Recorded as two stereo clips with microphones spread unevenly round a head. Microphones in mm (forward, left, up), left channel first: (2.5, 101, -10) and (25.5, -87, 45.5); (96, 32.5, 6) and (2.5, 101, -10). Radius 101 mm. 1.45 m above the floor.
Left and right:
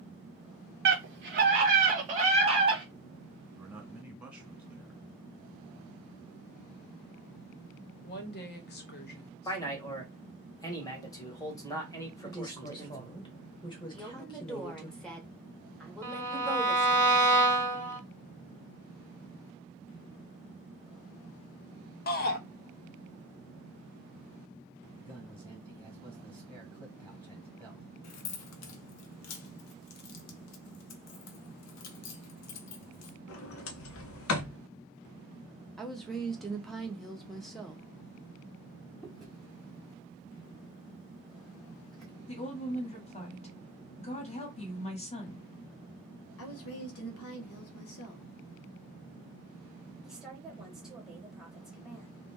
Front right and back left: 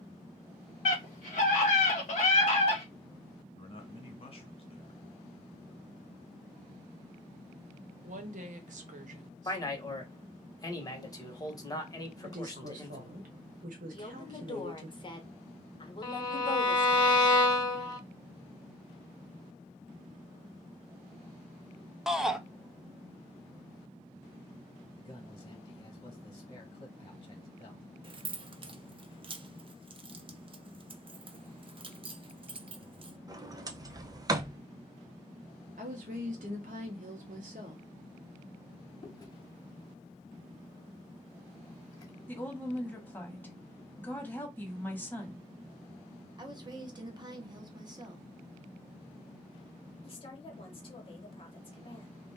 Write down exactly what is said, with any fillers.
There are not many mushrooms there. One day excursion. Finite or any magnitude holds not any proportion to infinite. Which was he opened the door and said, I will let you go this way. The gun was empty, as was the spare clip pouch at the belt. I was raised in the Pine Hills myself. The old woman replied, God help you, my son. I was raised in the Pine Hills myself. He started at once to obey the prophet's command.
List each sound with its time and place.
0.8 s a scream: 85° right, 0.7 m; by 2.8 s 5° right, 1.2 m
3.5 s a man speaking: 5° left, 1.4 m
8.0 s a woman speaking: 135° left, 0.8 m
9.4 s a man speaking: 20° left, 1.2 m
12.2 s a woman speaking: 165° left, 1.0 m
13.9 s a woman speaking: 15° left, 1.1 m
16.0 s a violin: 15° left, 1.2 m
22.1 s a shout: 60° left, 0.7 m
25.0 s a man speaking: 10° left, 1.4 m
28.0 s keys jangling: 100° left, 0.5 m
33.3 s a sliding door: 85° left, 0.6 m
35.8 s a woman speaking: 170° right, 0.6 m
39.0 s chewing: 5° right, 1.3 m
42.3 s a woman speaking: 40° left, 1.2 m
46.4 s a woman speaking: 90° left, 1.2 m
50.0 s a woman speaking: straight ahead, 1.1 m